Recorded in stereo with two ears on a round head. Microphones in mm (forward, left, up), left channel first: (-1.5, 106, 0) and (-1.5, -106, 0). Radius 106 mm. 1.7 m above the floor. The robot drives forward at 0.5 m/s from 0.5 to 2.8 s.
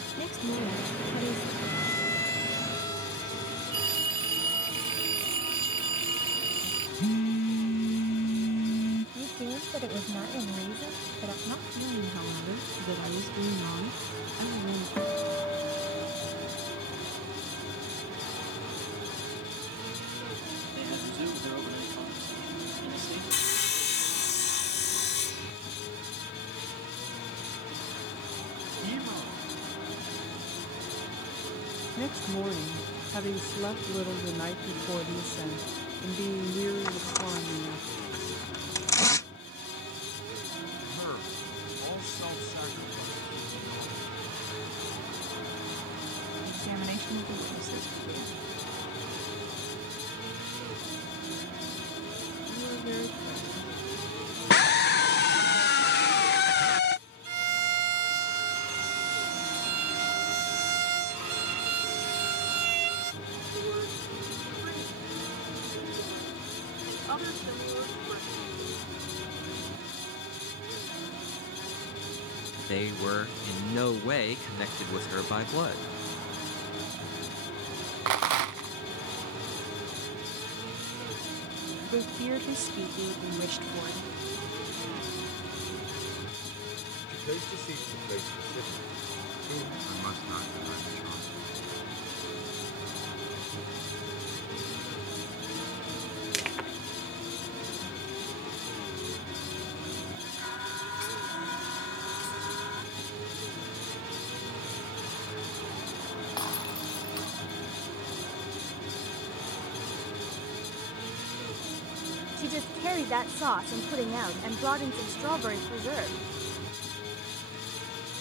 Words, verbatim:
Next Nora, what is it? You feels that it was not in reason, but I'm not knowing, however, that I was doing wrong. I really... They had to zoom their overnight conversations in a state. Next morning, having slept little the night before the ascent, and being weary of climbing up. Her, all self-sacrifice. Examination of the witnesses began. You are very clever. They were in no way connected with her by blood. They feared his speaking and wished for it. She placed the seat in place specifically. I must not deny the charge. She just carried that sauce and pudding out and brought in some strawberry preserve.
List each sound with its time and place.
0.2 s a woman speaking: 30° left (ahead or behind); by 1.5 s 25° left (ahead or behind)
1.6 s a violin: 15° left (ahead or behind)
3.7 s a phone ringing: 20° right (ahead or behind)
7.0 s a phone buzzing: 45° left (ahead or behind)
9.2 s a woman speaking: 5° right (ahead or behind)
11.4 s a woman speaking: 80° right
15.0 s a guitar: 5° left (ahead or behind)
20.7 s a man speaking: 85° right
23.3 s sawing: 45° left (ahead or behind)
28.8 s a man speaking: 80° right
32.0 s a woman speaking: 10° left (ahead or behind)
36.9 s tearing paper: 15° left (ahead or behind)
40.8 s a man speaking: 80° left
46.5 s a woman speaking: 75° right (ahead or behind)
52.5 s a woman speaking: 50° left (ahead or behind)
54.5 s a scream: 45° left (ahead or behind)
57.2 s a violin: 75° right (ahead or behind)
63.5 s a woman speaking: 75° right (ahead or behind)
72.7 s a man speaking: 50° left (ahead or behind)
78.1 s a rattle: 85° right
81.8 s a woman speaking: 65° right (ahead or behind)
87.1 s a man speaking: 45° left (ahead or behind)
89.9 s a man speaking: 55° right (ahead or behind)
96.3 s crushing: centre (ahead or behind)
100.4 s singing: 75° left (ahead or behind)
106.4 s breaking glass: 20° left (ahead or behind)
112.4 s a woman speaking: 10° right (ahead or behind)